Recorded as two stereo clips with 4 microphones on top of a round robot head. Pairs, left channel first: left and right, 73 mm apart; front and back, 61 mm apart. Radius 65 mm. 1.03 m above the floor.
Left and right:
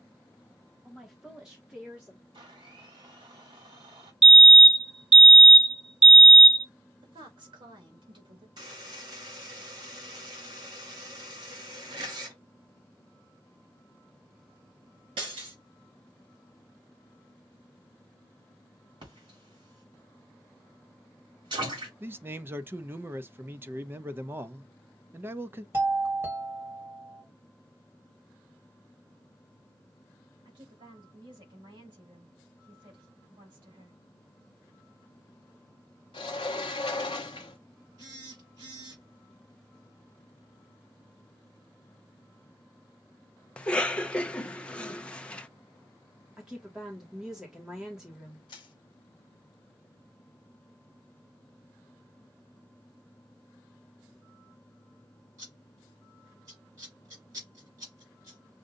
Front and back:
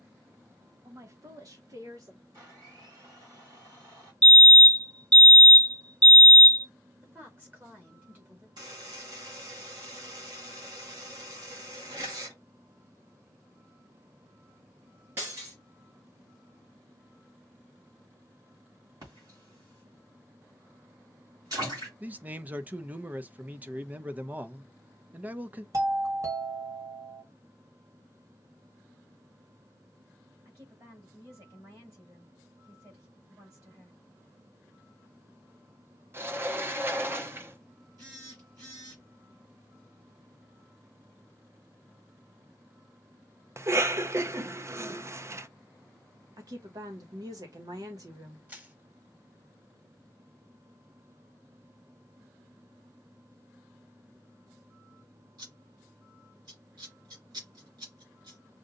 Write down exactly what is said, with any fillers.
Oh, my foolish fears of The fox climbed into the living room. These names are too numerous for me to remember them all, and I will con- I keep a band of music in my anteroom, he said once to her. I keep a band of music in my anteroom.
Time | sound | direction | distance
0.8 | a woman speaking | 175° left | 1.0 m
2.3 | a blender | 125° right | 2 m
4.2 | a fire alarm | 20° right | 1.2 m
7.0 | a woman speaking | 110° right | 1.7 m
8.6 | a buzzer | 140° right | 1.9 m
15.2 | breaking glass | 115° right | 4.5 m
19.0 | a splash | 130° right | 2.5 m
22.0 | a man speaking | 130° right | 0.6 m
25.7 | a doorbell | 150° right | 2.5 m
30.4 | a woman speaking | 120° right | 4 m
36.1 | a sliding door | 135° left | 0.7 m
38.0 | a phone buzzing | 140° right | 3.5 m
43.6 | a cough | 160° left | 0.7 m
46.4 | a woman speaking | 175° right | 1.6 m
48.5 | crushing | 125° left | 1.5 m
55.4 | scissors | 145° right | 3 m